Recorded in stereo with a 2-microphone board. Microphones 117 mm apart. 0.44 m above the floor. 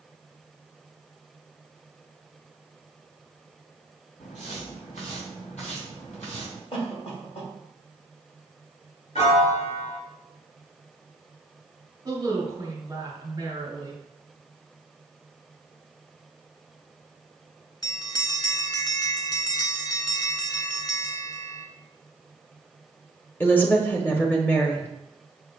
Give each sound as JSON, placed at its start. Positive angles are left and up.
{"t": 4.2, "sound": "footsteps", "side_deg": 80, "distance_m": 1.9}
{"t": 6.7, "sound": "a cough", "side_deg": 55, "distance_m": 1.8}
{"t": 9.2, "sound": "a piano", "side_deg": 80, "distance_m": 1.2}
{"t": 12.1, "sound": "a woman speaking", "side_deg": -35, "distance_m": 1.5}
{"t": 17.8, "sound": "a bell", "side_deg": 35, "distance_m": 0.7}
{"t": 23.4, "sound": "a woman speaking", "side_deg": 15, "distance_m": 0.9}